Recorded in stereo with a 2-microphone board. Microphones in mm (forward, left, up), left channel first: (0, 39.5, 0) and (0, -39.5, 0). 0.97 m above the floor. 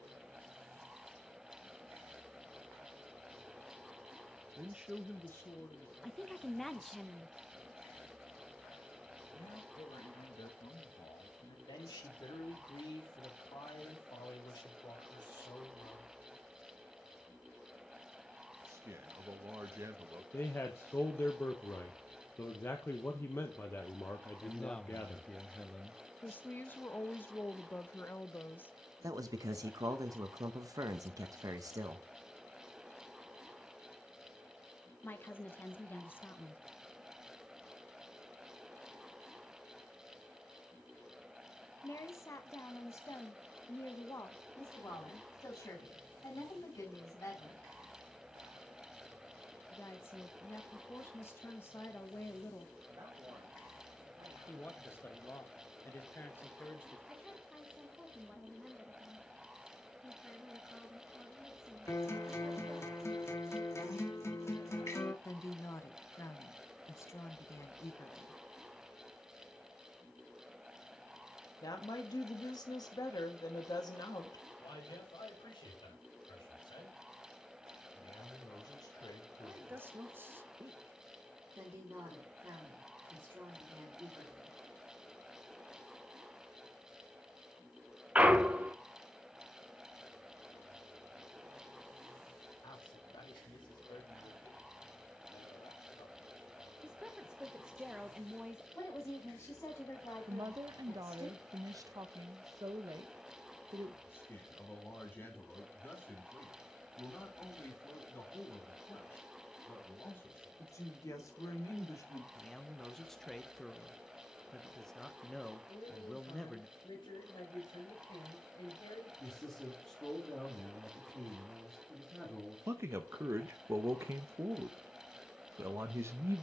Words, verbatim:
Then show him the sword. I think I can match him. Then she bitterly grieved for the pride and folly which had brought her so low. Yeah, of a large envelope. They had sold their birthright. So exactly what he meant by that remark, I did no, not gather. Dear Helen. Her sleeves were always rolled above her elbows. That was because he crawled into a clump of ferns and kept very still. My cousin attends me down to Scotland. Mary sat down on a stone near the wall. Mister Waller, still chirpy. And nothing but good news of Edward. That's it. We have perforce must turn aside our way a little. About what? He wanted to study law, and his parents encouraged it. I tried to find some hope in what I remembered of him. In turn, I recalled it how he had seen. Dundee nodded, frowning, and Strawn began eagerly. That might do the business better than a dozen out. Why, Jeff, I appreciate that, I should say. The man knows its trade too. Why does not speak? Dundee nodded, frowning, and Strawn began eagerly. How surprised Missus Burton will be when the watch starts. His preference for Fitzgerald and Moyes. When it was evening, she said to her bridegroom, the mother and daughter finished talking so late that it... Skin of a large antelope, thus inflated, will not only float the whole of the flesh, but will also say... But you guess we're an Englishman. The animal knows its trade thoroughly, but it does not know and will never know. Richard had returned the pen and carried... The assistant strolled down there at the cane as for the cattle. Plucking up courage, Bobo came forward, fell on his knee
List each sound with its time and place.
4.6 s a man speaking: 30° right (ahead or behind), 0.5 m; by 5.9 s 45° left (ahead or behind), 1.1 m
6.0 s a woman speaking: 5° left (ahead or behind), 0.6 m
9.3 s a man speaking: 70° left (ahead or behind), 1.2 m
11.7 s a man speaking: 75° left (ahead or behind), 2 m
18.6 s a man speaking: 35° right (ahead or behind), 1.0 m
20.3 s a man speaking: 30° left (ahead or behind), 0.7 m
24.4 s a man speaking: 10° left (ahead or behind), 0.5 m
26.2 s a woman speaking: 25° left (ahead or behind), 0.6 m
29.0 s a man speaking: 50° right (ahead or behind), 0.7 m
35.0 s a woman speaking: 25° left (ahead or behind), 0.8 m
41.8 s a woman speaking: 40° left (ahead or behind), 1.0 m
44.6 s a woman speaking: 45° left (ahead or behind), 5 m
49.7 s a woman speaking: 30° left (ahead or behind), 0.9 m
52.9 s a man speaking: 40° right (ahead or behind), 1.5 m
54.5 s a man speaking: 30° left (ahead or behind), 0.9 m
57.1 s a woman speaking: 5° right (ahead or behind), 1.1 m
61.9 s a guitar: 35° left (ahead or behind), 1.2 m
65.2 s a woman speaking: 40° left (ahead or behind), 0.7 m
71.6 s a woman speaking: 55° left (ahead or behind), 1.2 m
74.6 s a man speaking: 85° left, 4.5 m
78.0 s a man speaking: 60° left (ahead or behind), 3 m
79.4 s a woman speaking: 25° right (ahead or behind), 1.0 m
81.5 s a woman speaking: 30° right (ahead or behind), 3 m
88.2 s a clunk: 15° right (ahead or behind), 0.5 m
92.6 s a man speaking: 75° left (ahead or behind), 2.0 m
96.8 s a woman speaking: 10° right (ahead or behind), 0.6 m
98.8 s a woman speaking: 40° left (ahead or behind), 4 m
100.3 s a woman speaking: 50° right (ahead or behind), 0.6 m
104.0 s a man speaking: 30° left (ahead or behind), 2 m
110.6 s a woman speaking: 45° left (ahead or behind), 1.8 m
112.3 s a man speaking: 5° left (ahead or behind), 0.6 m
115.7 s a woman speaking: 80° left, 4 m
119.2 s a man speaking: 5° left (ahead or behind), 1.9 m
122.7 s a man speaking: 35° right (ahead or behind), 0.6 m